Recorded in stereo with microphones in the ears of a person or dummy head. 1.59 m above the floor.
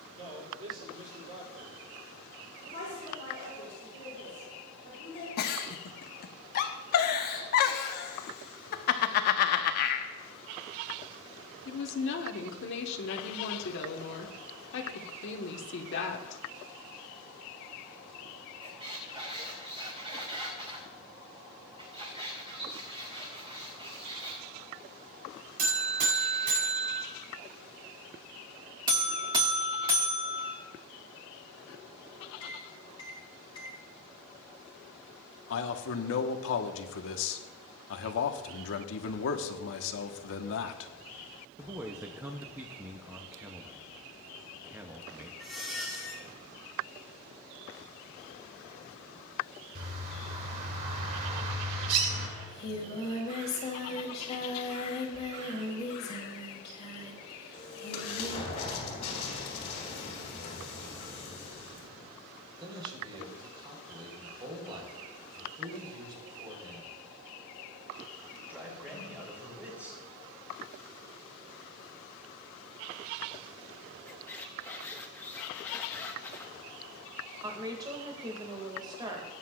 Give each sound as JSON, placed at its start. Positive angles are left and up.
{"t": 0.1, "sound": "a man speaking", "side_deg": -40, "distance_m": 6.0}
{"t": 2.6, "sound": "a woman speaking", "side_deg": 35, "distance_m": 5.5}
{"t": 5.4, "sound": "a giggle", "side_deg": 55, "distance_m": 0.9}
{"t": 11.7, "sound": "a woman speaking", "side_deg": 65, "distance_m": 1.3}
{"t": 18.6, "sound": "a squeak", "side_deg": -30, "distance_m": 5.0}
{"t": 25.6, "sound": "a buzzer", "side_deg": -55, "distance_m": 5.0}
{"t": 28.9, "sound": "a buzzer", "side_deg": -25, "distance_m": 1.7}
{"t": 32.4, "sound": "a microwave", "side_deg": 25, "distance_m": 4.0}
{"t": 35.5, "sound": "a man speaking", "side_deg": 70, "distance_m": 1.2}
{"t": 41.6, "sound": "a man speaking", "side_deg": -10, "distance_m": 0.6}
{"t": 45.4, "sound": "a squeak", "side_deg": 0, "distance_m": 0.9}
{"t": 49.8, "sound": "a bird", "side_deg": -45, "distance_m": 2.5}
{"t": 52.4, "sound": "singing", "side_deg": 30, "distance_m": 2.0}
{"t": 57.5, "sound": "an explosion", "side_deg": 35, "distance_m": 4.0}
{"t": 62.6, "sound": "a man speaking", "side_deg": -25, "distance_m": 3.5}
{"t": 68.2, "sound": "a man speaking", "side_deg": -10, "distance_m": 5.0}
{"t": 74.1, "sound": "a squeak", "side_deg": 10, "distance_m": 1.2}
{"t": 77.4, "sound": "a woman speaking", "side_deg": -25, "distance_m": 2.0}